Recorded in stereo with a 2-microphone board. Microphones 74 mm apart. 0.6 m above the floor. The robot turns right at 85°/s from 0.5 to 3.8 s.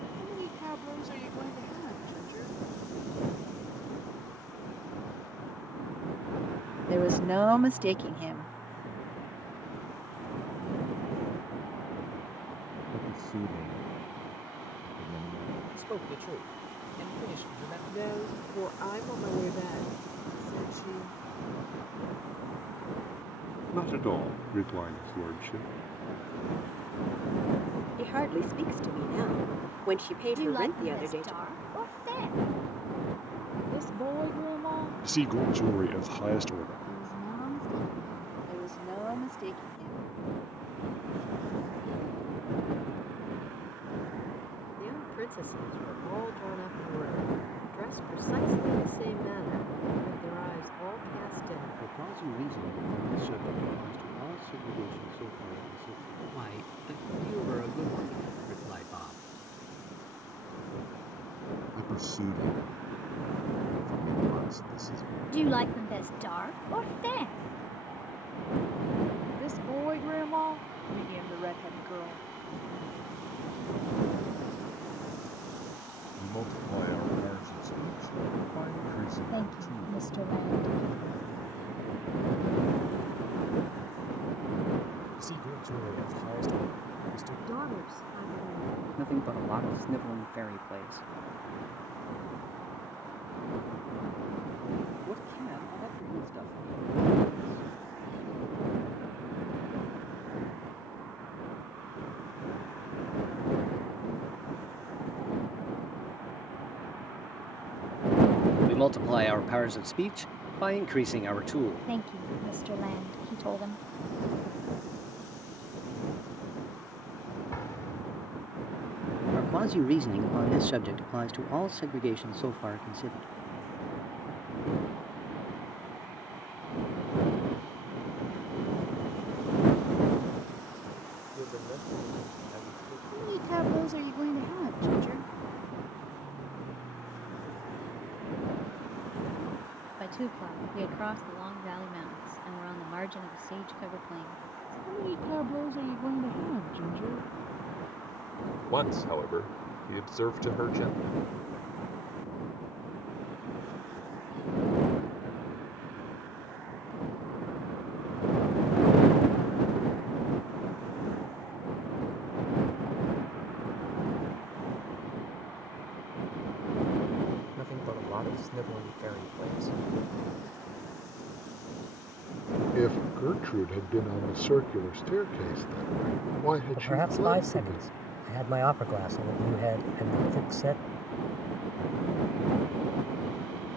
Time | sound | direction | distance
0.2 | a woman speaking | 55° right | ?
6.9 | a woman speaking | 25° right (ahead or behind) | ?
12.9 | a man speaking | 65° right (ahead or behind) | ?
15.7 | a man speaking | 30° right (ahead or behind) | ?
17.9 | a woman speaking | 45° left (ahead or behind) | ?
23.7 | a man speaking | 30° left (ahead or behind) | ?
28.0 | a woman speaking | 25° right (ahead or behind) | ?
30.3 | a woman speaking | 35° right (ahead or behind) | ?
33.7 | a woman speaking | 65° right (ahead or behind) | ?
35.0 | a man speaking | 5° left (ahead or behind) | ?
36.9 | a woman speaking | 55° left (ahead or behind) | ?
38.5 | a woman speaking | 5° left (ahead or behind) | ?
44.8 | a woman speaking | 30° left (ahead or behind) | ?
51.8 | a man speaking | 30° right (ahead or behind) | ?
56.3 | a man speaking | 10° left (ahead or behind) | ?
61.8 | a man speaking | 65° right (ahead or behind) | ?
65.3 | a woman speaking | 25° left (ahead or behind) | ?
69.4 | a woman speaking | 40° right (ahead or behind) | ?
76.2 | a man speaking | 55° left (ahead or behind) | ?
79.3 | a woman speaking | 75° left (ahead or behind) | ?
85.2 | a man speaking | 65° right (ahead or behind) | ?
87.5 | a woman speaking | 85° right | ?
89.0 | a man speaking | 25° right (ahead or behind) | ?
95.1 | a man speaking | 40° right (ahead or behind) | ?
108.7 | a man speaking | 5° left (ahead or behind) | ?
111.9 | a woman speaking | 20° right (ahead or behind) | ?
117.5 | an explosion | 50° left (ahead or behind) | ?
119.3 | a man speaking | 15° right (ahead or behind) | ?
131.3 | a man speaking | 55° right (ahead or behind) | ?
133.1 | a woman speaking | 50° right (ahead or behind) | ?
140.0 | a woman speaking | 20° right (ahead or behind) | ?
144.9 | a woman speaking | 25° right (ahead or behind) | ?
148.7 | a man speaking | 60° left (ahead or behind) | ?
167.6 | a man speaking | 50° right (ahead or behind) | ?
172.8 | a man speaking | 20° left (ahead or behind) | ?
176.8 | a man speaking | 45° right (ahead or behind) | ?